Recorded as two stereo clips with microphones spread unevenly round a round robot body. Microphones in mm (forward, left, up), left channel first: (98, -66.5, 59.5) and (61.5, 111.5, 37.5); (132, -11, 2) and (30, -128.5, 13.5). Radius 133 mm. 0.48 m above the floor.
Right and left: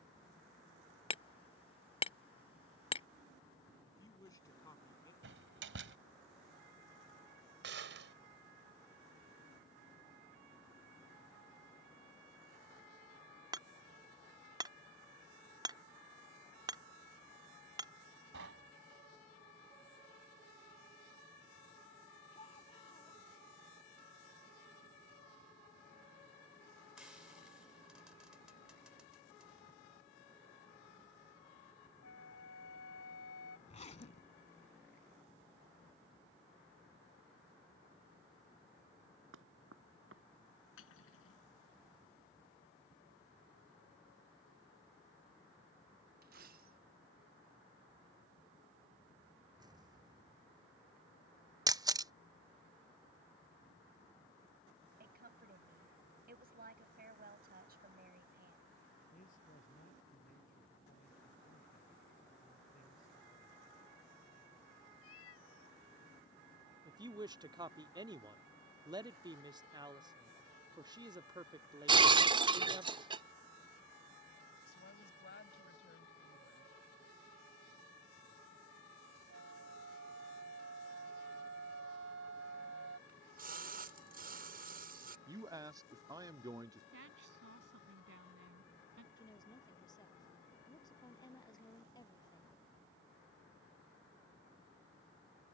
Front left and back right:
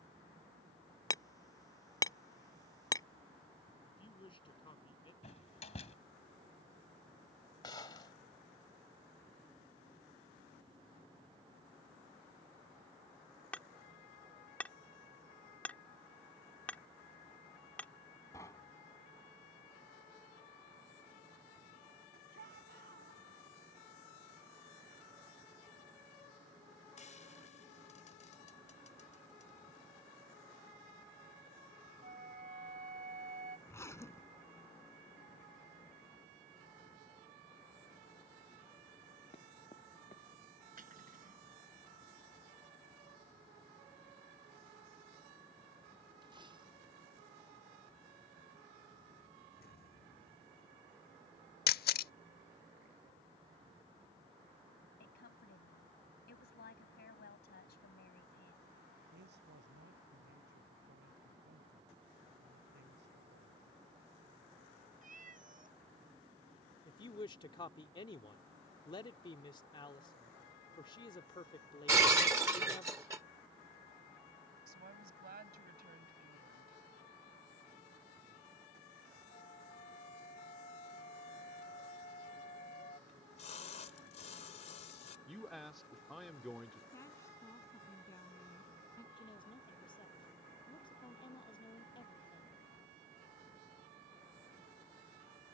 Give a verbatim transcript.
If you wish to copy anyone, let it be Miss Allison, for she is a perfect lady. So I was glad to return to England. You ask if I am going to... Dad saw something down there. And she knows nothing herself. Looks upon Emma as knowing everything.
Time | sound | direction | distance
1.1 | hammering | 20° right | ?
3.8 | a woman speaking | 10° right | ?
5.2 | a door slam | 110° left | ?
7.6 | a gunshot | 120° left | ?
13.5 | hammering | 115° left | ?
18.3 | knocking | 130° left | ?
22.3 | a shout | 150° right | ?
27.0 | frying | 20° left | ?
32.0 | a flute | 100° right | ?
33.7 | a zipper | 25° right | ?
39.3 | knocking | 120° left | ?
40.8 | cutlery clinking | 100° right | ?
46.2 | a dropped coin | 155° left | ?
49.6 | an explosion | 35° left | ?
51.7 | a camera shutter | 30° left | ?
55.0 | a woman speaking | 70° left | ?
59.1 | a man speaking | 140° right | ?
65.0 | a cat meowing | 100° right | ?
66.8 | a woman speaking | 70° left | ?
71.9 | breaking glass | 155° left | ?
74.7 | a woman speaking | 120° right | ?
79.3 | a flute | 115° left | ?
83.1 | a splash | 90° left | ?
85.3 | a man speaking | 135° left | ?
86.9 | a woman speaking | 130° left | ?
89.2 | a woman speaking | 10° right | ?